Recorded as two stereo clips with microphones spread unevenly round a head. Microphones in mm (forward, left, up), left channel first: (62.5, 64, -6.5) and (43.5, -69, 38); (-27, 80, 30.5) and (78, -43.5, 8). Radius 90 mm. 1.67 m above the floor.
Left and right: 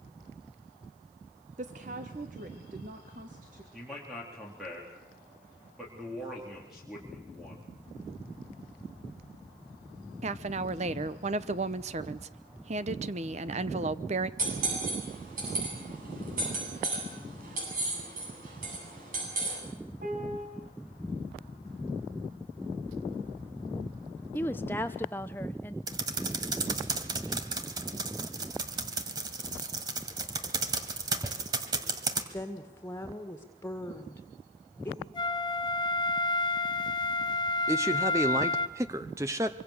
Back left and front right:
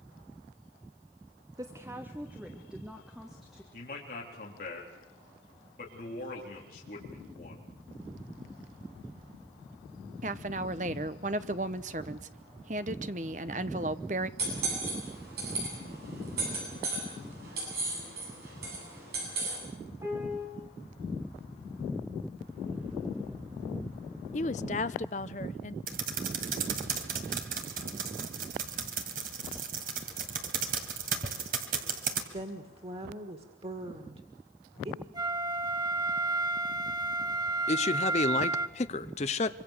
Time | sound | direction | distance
1.6 | a woman speaking | 125° right | 0.7 m
3.7 | a man speaking | 175° left | 4 m
10.2 | a woman speaking | 100° right | 0.8 m
14.4 | cutlery clinking | 85° right | 8.5 m
20.0 | a piano | 125° right | 4.5 m
24.3 | a woman speaking | 170° left | 0.7 m
25.9 | typing on a keyboard | 85° right | 2.0 m
32.3 | a woman speaking | 5° left | 1.9 m
35.1 | a flute | 20° left | 1.5 m
37.7 | a man speaking | 175° right | 0.8 m